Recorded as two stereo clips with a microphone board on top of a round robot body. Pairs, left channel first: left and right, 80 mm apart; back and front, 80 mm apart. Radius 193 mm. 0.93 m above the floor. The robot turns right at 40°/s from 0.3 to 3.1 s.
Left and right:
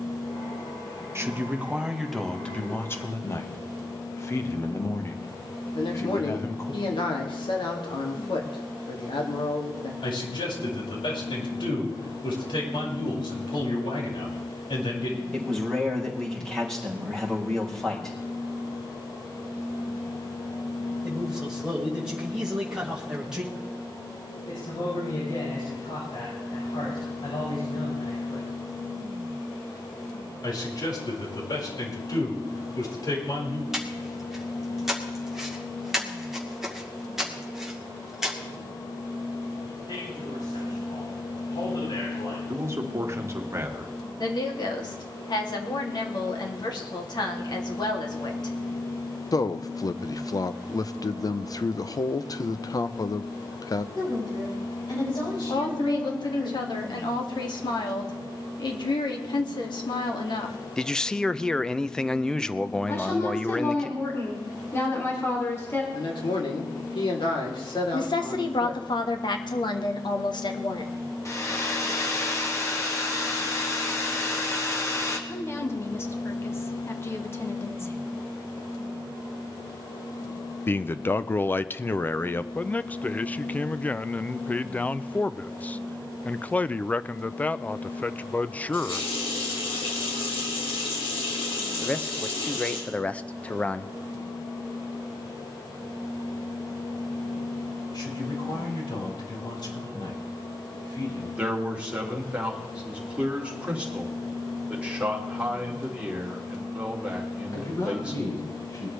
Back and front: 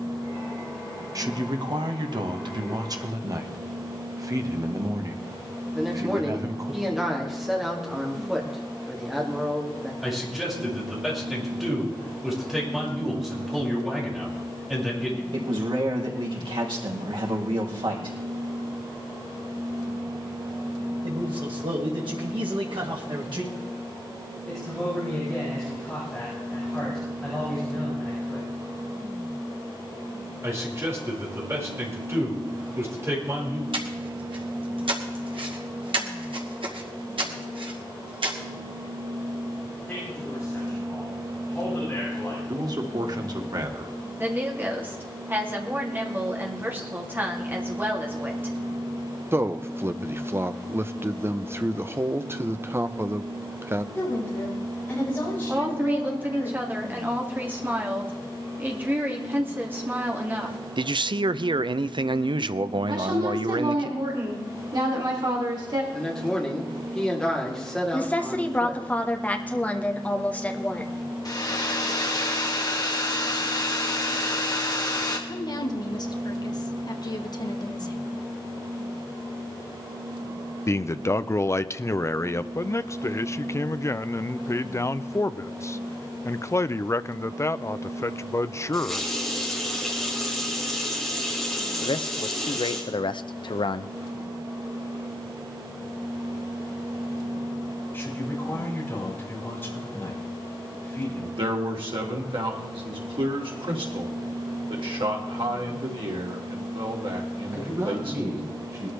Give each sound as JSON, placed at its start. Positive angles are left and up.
{"t": 1.1, "sound": "a man speaking", "azimuth_deg": -40, "distance_m": 1.7}
{"t": 5.7, "sound": "a man speaking", "azimuth_deg": 85, "distance_m": 2.5}
{"t": 10.0, "sound": "a man speaking", "azimuth_deg": 85, "distance_m": 6.0}
{"t": 15.3, "sound": "a man speaking", "azimuth_deg": 10, "distance_m": 4.5}
{"t": 21.0, "sound": "a man speaking", "azimuth_deg": -10, "distance_m": 2.0}
{"t": 24.5, "sound": "a man speaking", "azimuth_deg": 95, "distance_m": 7.5}
{"t": 30.4, "sound": "a man speaking", "azimuth_deg": 55, "distance_m": 5.5}
{"t": 33.7, "sound": "breathing", "azimuth_deg": -5, "distance_m": 2.0}
{"t": 39.9, "sound": "a man speaking", "azimuth_deg": 110, "distance_m": 9.5}
{"t": 42.5, "sound": "a man speaking", "azimuth_deg": -35, "distance_m": 2.0}
{"t": 44.2, "sound": "a woman speaking", "azimuth_deg": 65, "distance_m": 3.0}
{"t": 49.3, "sound": "a man speaking", "azimuth_deg": 55, "distance_m": 0.9}
{"t": 54.0, "sound": "a woman speaking", "azimuth_deg": 110, "distance_m": 8.0}
{"t": 55.5, "sound": "a woman speaking", "azimuth_deg": 65, "distance_m": 2.5}
{"t": 60.8, "sound": "a man speaking", "azimuth_deg": 10, "distance_m": 0.6}
{"t": 62.9, "sound": "a woman speaking", "azimuth_deg": 35, "distance_m": 3.5}
{"t": 65.9, "sound": "a man speaking", "azimuth_deg": 95, "distance_m": 3.5}
{"t": 67.9, "sound": "a woman speaking", "azimuth_deg": 110, "distance_m": 1.7}
{"t": 71.2, "sound": "a hair dryer", "azimuth_deg": 140, "distance_m": 2.0}
{"t": 75.3, "sound": "a woman speaking", "azimuth_deg": 150, "distance_m": 1.6}
{"t": 80.7, "sound": "a man speaking", "azimuth_deg": 140, "distance_m": 0.8}
{"t": 82.5, "sound": "a man speaking", "azimuth_deg": 150, "distance_m": 0.7}
{"t": 88.7, "sound": "a running tap", "azimuth_deg": 90, "distance_m": 3.5}
{"t": 91.8, "sound": "a man speaking", "azimuth_deg": 165, "distance_m": 0.7}
{"t": 97.9, "sound": "a man speaking", "azimuth_deg": 115, "distance_m": 5.5}
{"t": 101.4, "sound": "a man speaking", "azimuth_deg": -15, "distance_m": 2.5}
{"t": 107.5, "sound": "a man speaking", "azimuth_deg": 50, "distance_m": 5.0}